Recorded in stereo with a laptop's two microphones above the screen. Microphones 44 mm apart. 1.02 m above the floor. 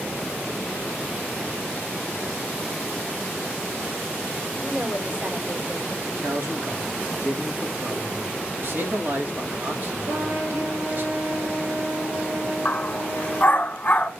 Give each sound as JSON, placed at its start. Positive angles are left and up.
{"t": 4.6, "sound": "a woman speaking", "side_deg": -35, "distance_m": 3.5}
{"t": 6.0, "sound": "a man speaking", "side_deg": -50, "distance_m": 3.0}
{"t": 10.0, "sound": "a trumpet", "side_deg": -50, "distance_m": 4.0}
{"t": 12.7, "sound": "a dog barking", "side_deg": 25, "distance_m": 2.5}